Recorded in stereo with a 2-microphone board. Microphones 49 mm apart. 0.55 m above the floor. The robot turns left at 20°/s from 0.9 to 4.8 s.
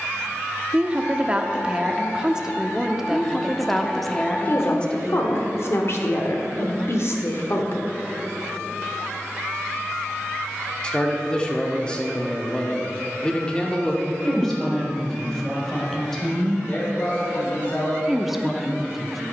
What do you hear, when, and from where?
0.7 s a woman speaking: 25° right (ahead or behind), 0.6 m; by 4.1 s 5° left (ahead or behind), 0.6 m
3.1 s a woman speaking: 175° left, 0.7 m; by 5.5 s 140° left, 0.7 m
4.5 s a woman speaking: 55° left (ahead or behind), 1.2 m
10.8 s a man speaking: 20° left (ahead or behind), 1.2 m
14.2 s a woman speaking: 10° left (ahead or behind), 2 m
16.7 s a man speaking: 40° left (ahead or behind), 1.4 m
18.1 s a woman speaking: centre (ahead or behind), 0.6 m